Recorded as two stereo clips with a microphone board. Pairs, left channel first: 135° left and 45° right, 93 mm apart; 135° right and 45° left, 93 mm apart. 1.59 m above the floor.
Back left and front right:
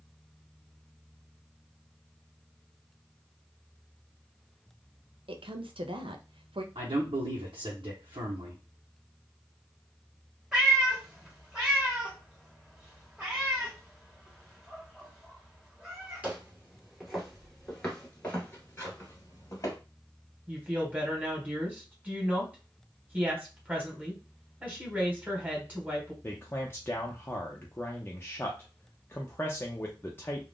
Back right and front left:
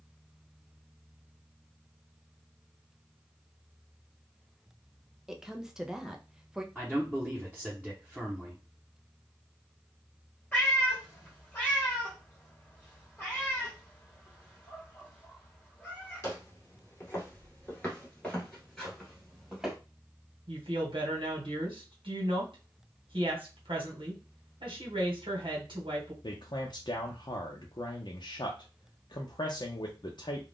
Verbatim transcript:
It comes to that, for... I don't believe it, said Dick firmly. You feel better now, dearest, do you not? He asked presently, as she raised her head to wipe. They clamped down hard, grinding shut, compressing with the tight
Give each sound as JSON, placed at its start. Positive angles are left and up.
{"t": 5.3, "sound": "a woman speaking", "azimuth_deg": -40, "distance_m": 0.5}
{"t": 6.8, "sound": "a man speaking", "azimuth_deg": -40, "distance_m": 1.0}
{"t": 10.5, "sound": "a cat meowing", "azimuth_deg": -105, "distance_m": 1.3}
{"t": 16.2, "sound": "footsteps", "azimuth_deg": -105, "distance_m": 1.8}
{"t": 20.5, "sound": "a woman speaking", "azimuth_deg": 25, "distance_m": 1.3}
{"t": 26.2, "sound": "a man speaking", "azimuth_deg": -160, "distance_m": 0.5}